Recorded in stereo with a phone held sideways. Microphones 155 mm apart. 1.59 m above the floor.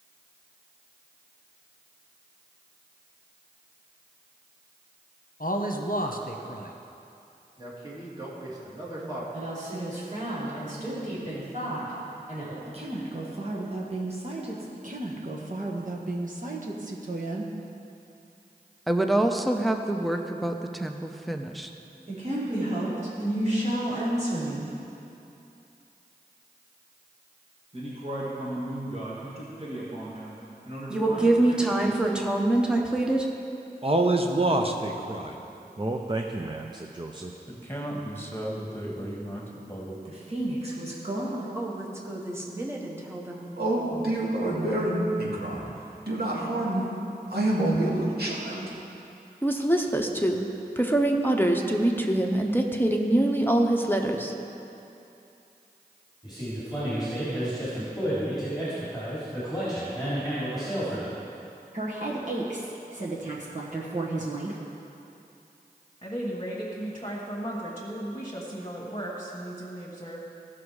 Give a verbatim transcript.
All is lost, they cried. Now, Katie, don't waste another thought on But it. Alcimus frowned and stood deep in thought, and then Cannot go far without being sighted. Cannot go far without being sighted, citoyen. I would also have the work about the temple finished. It can't be helped, and you shall answer me. Then he cried upon the moon god, who took pity upon him. And you will give me time for atonement, I pleaded. All is lost, they cried. Oh, thank you, ma'am, said Joseph. It cannot be said that they are united by love. The phoenix was gone. Oh, let's go this minute and tell them. Oh, dear Lord Baron, he cried. Do not harm me. I am only a little child. He was listless, too, preferring others to read to him and dictating nearly all his letters. You see, the Fleming estate has just employed me to expedite the collection and handle the sale for them. Her head aches, said the tax collector for his wife. At any rate, it can be tried for a month or two, and we shall see how it works, musingly observed.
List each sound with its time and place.
5.4 s a man speaking: 60° left (ahead or behind), 0.9 m
7.6 s a man speaking: 25° right (ahead or behind), 2.5 m
9.3 s a woman speaking: 50° right (ahead or behind), 4 m
12.7 s a woman speaking: 40° right (ahead or behind), 1.4 m
14.8 s a woman speaking: 55° right (ahead or behind), 1.4 m
18.9 s a woman speaking: centre (ahead or behind), 0.6 m
22.1 s a woman speaking: 45° right (ahead or behind), 3.5 m
27.7 s a man speaking: 40° right (ahead or behind), 1.8 m
30.9 s a woman speaking: 5° right (ahead or behind), 1.0 m
33.8 s a man speaking: 35° right (ahead or behind), 0.9 m
35.8 s a man speaking: 25° right (ahead or behind), 0.5 m
37.5 s a man speaking: 15° left (ahead or behind), 1.6 m
40.0 s a woman speaking: 40° right (ahead or behind), 2 m
41.5 s a woman speaking: 15° right (ahead or behind), 1.3 m
43.6 s a man speaking: 75° right (ahead or behind), 2.5 m
49.4 s a woman speaking: 15° left (ahead or behind), 0.8 m
56.2 s a man speaking: centre (ahead or behind), 3 m
61.7 s a woman speaking: 50° right (ahead or behind), 1.3 m
66.0 s a woman speaking: 35° left (ahead or behind), 1.4 m